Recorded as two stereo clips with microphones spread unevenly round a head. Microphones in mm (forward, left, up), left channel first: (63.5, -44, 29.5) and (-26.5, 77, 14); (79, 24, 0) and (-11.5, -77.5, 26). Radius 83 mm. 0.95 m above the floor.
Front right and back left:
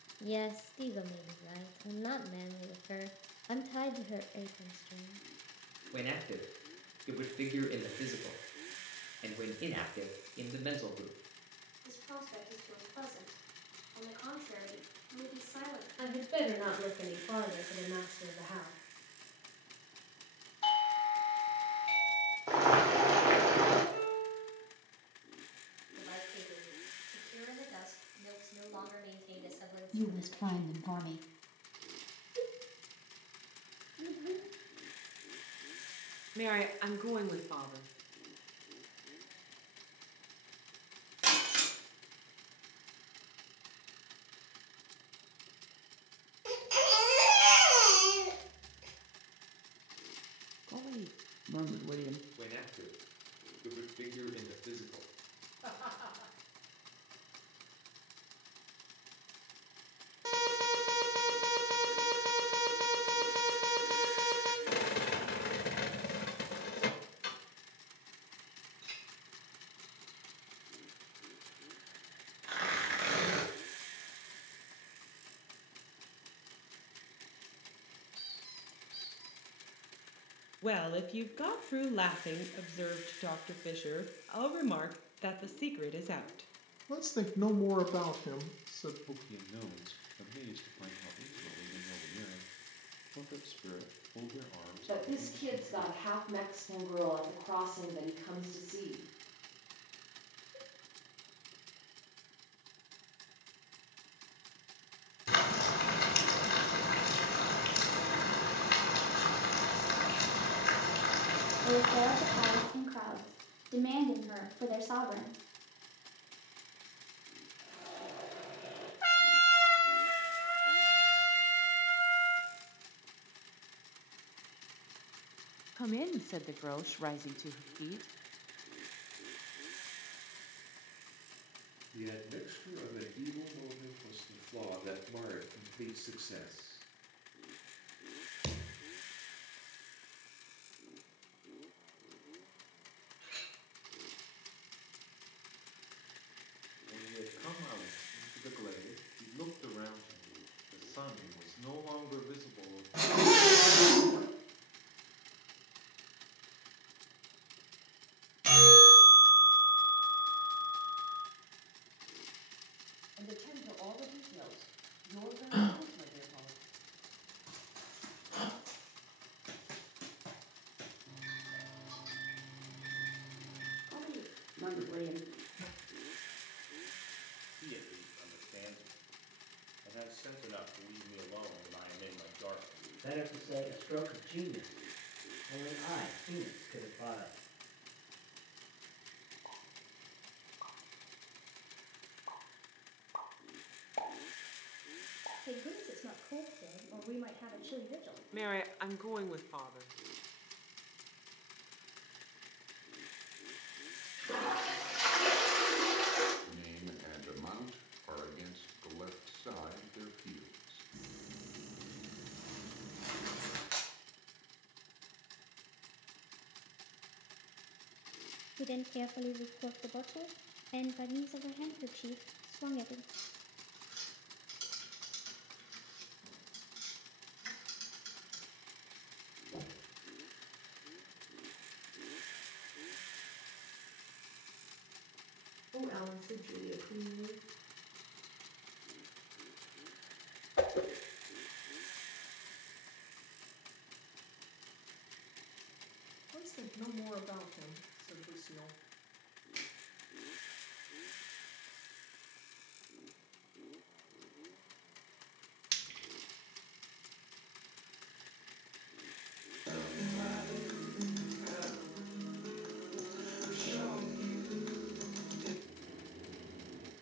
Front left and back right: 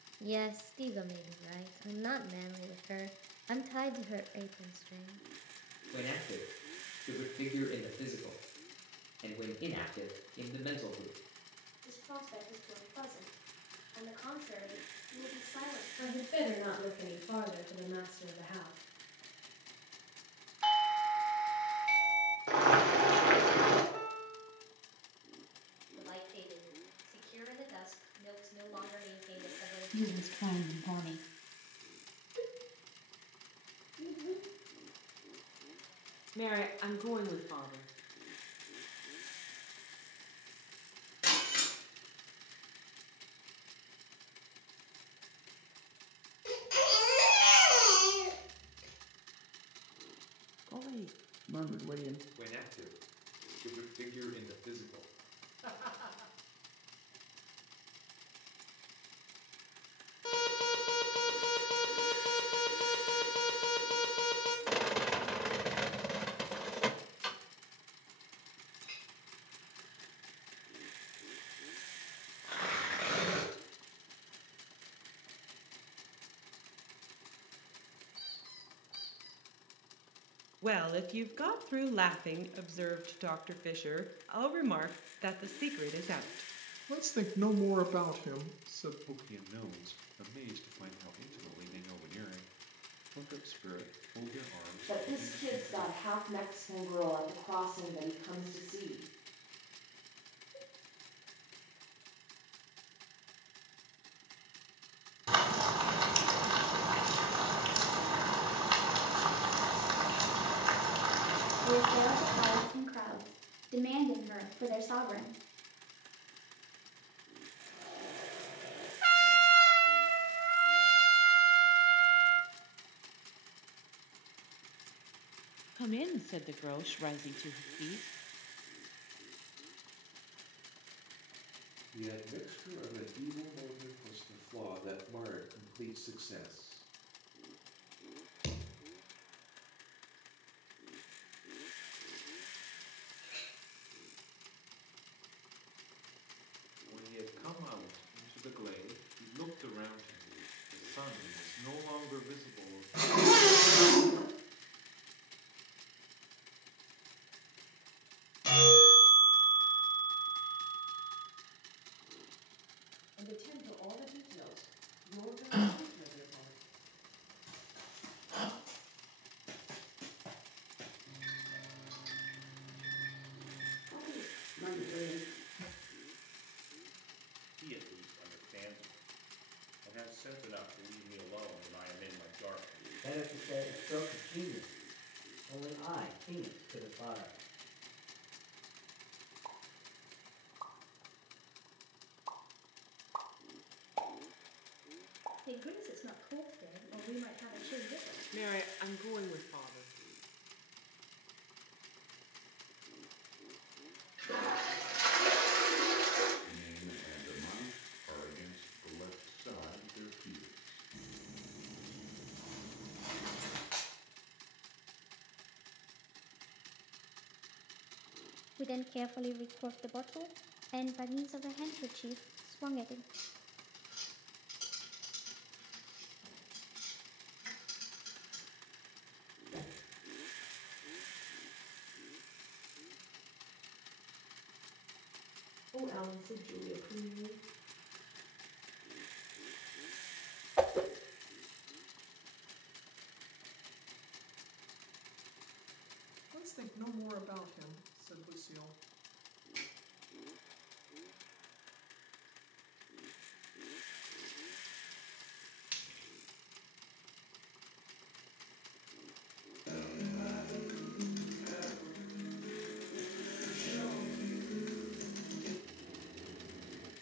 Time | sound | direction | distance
0.2 | a woman speaking | 110° right | 0.8 m
5.9 | a man speaking | 95° left | 1.7 m
11.8 | a woman speaking | 140° left | 5.5 m
16.0 | a woman speaking | 70° left | 1.9 m
20.6 | a doorbell | 35° right | 0.8 m
22.5 | boiling | 160° right | 2.0 m
23.9 | a piano | 165° left | 4 m
26.0 | a woman speaking | 150° left | 5.5 m
29.9 | a woman speaking | 15° left | 1.0 m
32.4 | a cowbell | 135° left | 5.5 m
34.0 | a child speaking | 95° left | 1.5 m
36.4 | a woman speaking | 110° left | 1.7 m
41.2 | breaking glass | 90° left | 2 m
46.5 | a baby crying | 85° left | 3 m
50.7 | a woman speaking | 145° left | 0.7 m
52.4 | a man speaking | straight behind | 2.5 m
55.6 | laughter | 170° right | 4 m
60.2 | an alarm | 75° left | 1.4 m
64.7 | a rattle | 40° right | 1.0 m
68.8 | a clink | 130° left | 3 m
72.4 | tearing paper | 130° left | 3 m
78.2 | a squeak | 145° left | 5.5 m
80.6 | a woman speaking | 110° right | 0.8 m
86.9 | a woman speaking | 120° right | 1.0 m
89.1 | a man speaking | 115° right | 1.2 m
94.9 | a woman speaking | 170° left | 2.5 m
100.5 | a cowbell | 100° left | 4 m
105.3 | frying | 85° right | 2 m
111.6 | a woman speaking | 165° right | 2.5 m
117.6 | a zipper | 155° right | 3 m
119.0 | a trumpet | 130° right | 1.2 m
125.8 | a woman speaking | 20° left | 0.5 m
131.9 | a man speaking | 160° left | 2.5 m
138.4 | a thud | 70° left | 1.6 m
143.2 | a clink | 125° left | 3.5 m
146.9 | a man speaking | 125° right | 2 m
152.9 | a scream | 160° right | 4.5 m
158.4 | a bell | 105° left | 2 m
163.2 | a woman speaking | 75° left | 3 m
165.5 | a gasp | 115° right | 2 m
167.5 | running footsteps | 90° left | 4 m
171.1 | a microwave | 165° right | 2.5 m
173.9 | a woman speaking | 90° left | 3 m
175.6 | a thud | 175° left | 4.5 m
177.6 | a man speaking | 175° right | 2 m
183.0 | a man speaking | 155° left | 4 m
189.4 | a pop | 90° right | 1.3 m
195.5 | a woman speaking | 160° right | 1.9 m
198.3 | a woman speaking | 35° left | 0.9 m
204.2 | a toilet flushing | 150° right | 1.4 m
206.5 | a man speaking | 75° left | 1.8 m
210.9 | crumpling | 165° left | 3 m
213.7 | breaking glass | 135° left | 3 m
218.6 | a woman speaking | 30° right | 0.5 m
223.1 | tapping | 140° left | 5.5 m
229.5 | knocking | 135° right | 1.7 m
235.7 | a woman speaking | 115° left | 3 m
240.6 | a whoosh | 50° right | 0.7 m
246.3 | a woman speaking | 125° right | 1.4 m
249.6 | a finger snap | 175° left | 2 m
255.7 | frying | 150° left | 0.6 m
259.7 | a guitar | 70° left | 1.6 m
265.6 | a sliding door | straight behind | 1.0 m